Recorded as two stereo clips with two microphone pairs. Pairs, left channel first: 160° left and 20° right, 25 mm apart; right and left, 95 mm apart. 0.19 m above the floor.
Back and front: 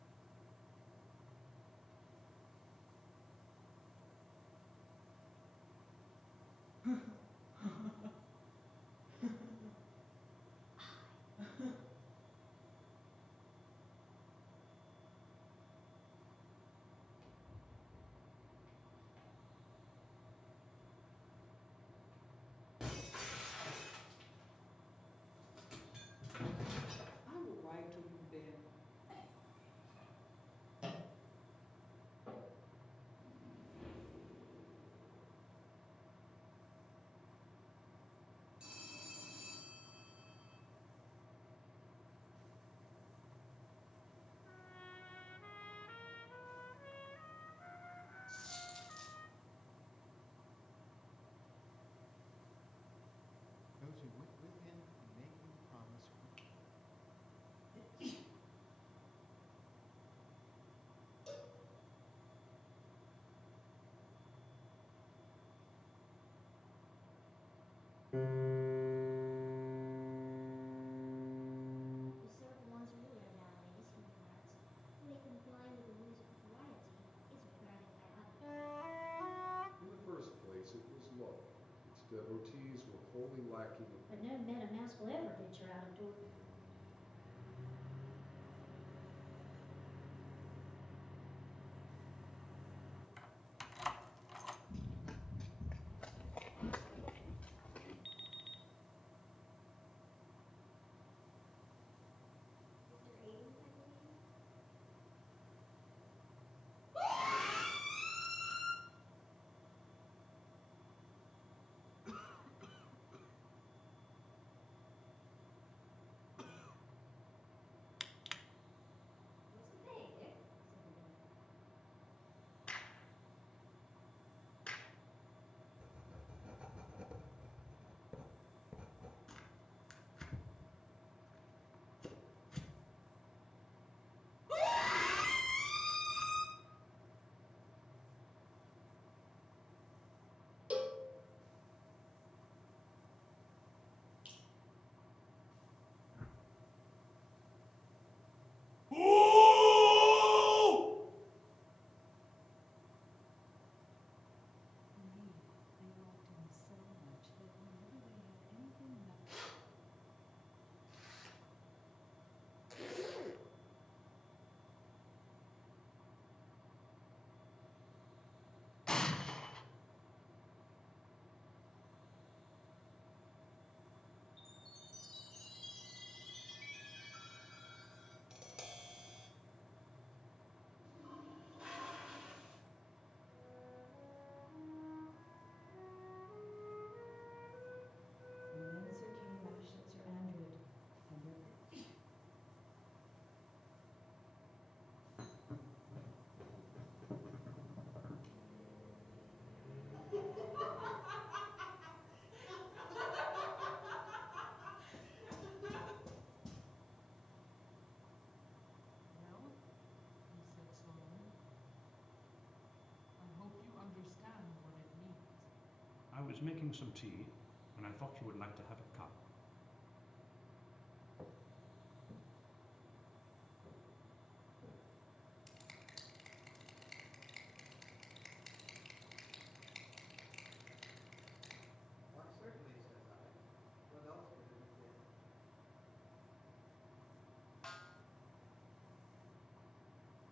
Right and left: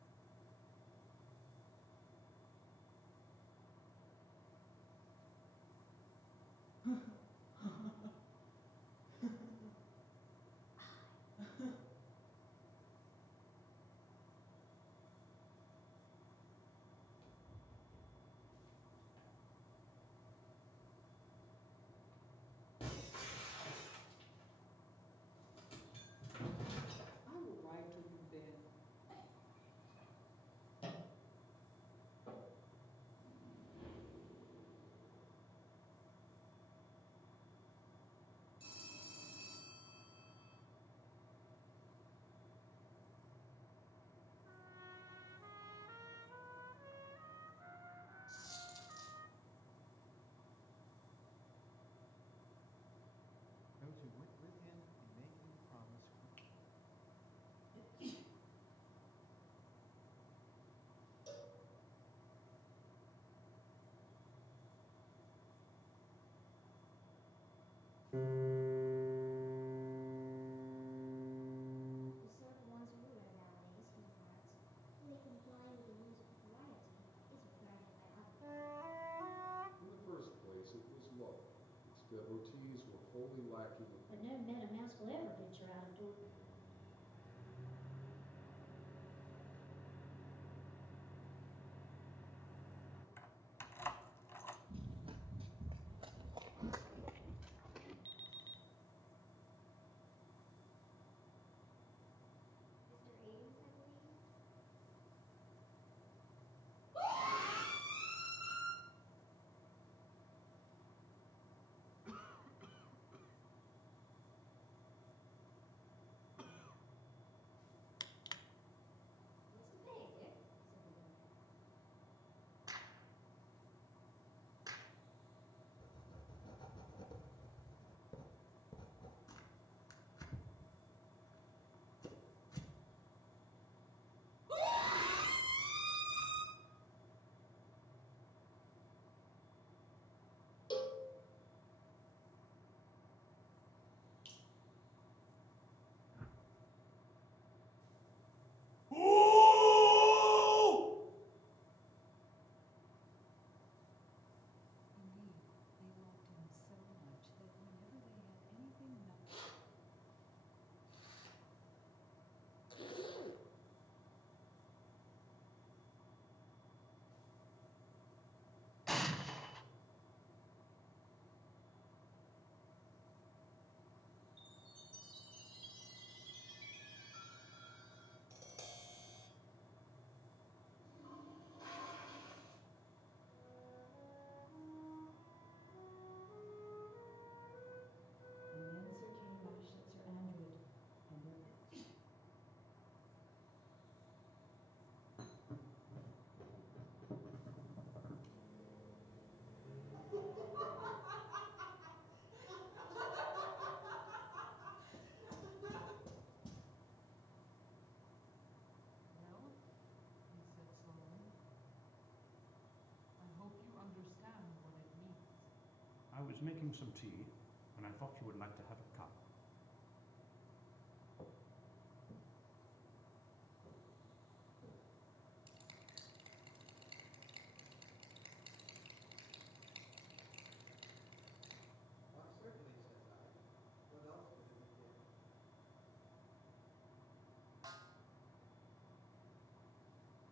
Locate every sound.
6.8 s laughter: 70° right, 2 m; by 11.8 s 25° right, 5 m
10.8 s whispering: 45° right, 1.7 m
17.0 s running footsteps: 85° right, 5 m; by 22.6 s 20° right, 7 m
22.8 s breaking glass: 90° right, 6.5 m
27.3 s a woman speaking: 135° right, 4 m
29.1 s a clink: 70° right, 7 m
33.2 s a whoosh: 115° right, 4 m
38.6 s a phone ringing: 65° right, 4 m
44.5 s a trumpet: 145° left, 0.7 m
48.3 s a dropped coin: 135° right, 3 m
53.8 s a man speaking: 85° right, 1.0 m
56.4 s a finger snap: 145° right, 1.2 m
57.7 s a sneeze: 85° right, 5 m
61.3 s a cowbell: 130° right, 2.5 m
68.1 s a piano: 35° left, 1.5 m
72.2 s a woman speaking: 145° right, 5 m
78.4 s a flute: 60° left, 0.6 m
79.8 s a man speaking: 75° right, 3 m
84.1 s a woman speaking: 90° right, 4 m
86.2 s a microwave: 45° right, 0.8 m
93.2 s keys jangling: 110° right, 0.7 m
94.7 s running footsteps: 70° left, 1.7 m; by 98.0 s 175° right, 1.6 m
98.0 s an alarm clock: 95° right, 0.9 m
102.9 s a woman speaking: 20° right, 4.5 m
106.9 s a scream: 115° right, 4.5 m
112.0 s a cough: 20° left, 1.3 m
118.0 s crushing: 100° right, 0.6 m
119.5 s a woman speaking: 50° right, 6.5 m
122.7 s a crack: 135° left, 1.4 m
125.8 s writing: 60° right, 1.0 m
129.3 s tearing paper: 130° right, 1.6 m
134.5 s a scream: 70° left, 2.5 m
140.7 s a cowbell: 55° right, 1.2 m
144.2 s dripping: 20° right, 4.5 m
146.1 s a whoosh: 5° left, 1.4 m
148.9 s a scream: 80° right, 1.3 m
154.9 s a woman speaking: 20° right, 1.2 m
159.3 s keys jangling: 95° right, 2.5 m
162.7 s a zipper: 115° right, 0.7 m
168.9 s an explosion: 170° right, 0.8 m
174.4 s a chime: 125° right, 5.5 m
178.3 s tapping: 35° left, 2.5 m
180.8 s a toilet flushing: 60° right, 3 m
183.3 s a flute: 65° right, 4 m
188.5 s a woman speaking: 100° right, 4 m
191.4 s a sneeze: 5° right, 4 m
195.2 s a thud: 55° right, 4 m
198.2 s a microwave: 145° right, 3 m
199.9 s laughter: 50° left, 2.5 m
204.9 s knocking: 110° right, 4 m
209.1 s a woman speaking: 45° left, 1.7 m
216.1 s a man speaking: 125° right, 1.4 m
221.2 s footsteps: 60° right, 0.9 m; by 224.8 s 30° right, 6 m
225.5 s a finger snap: 75° left, 2.5 m
232.1 s a man speaking: 90° right, 6.5 m
237.6 s a snare drum: 100° left, 0.7 m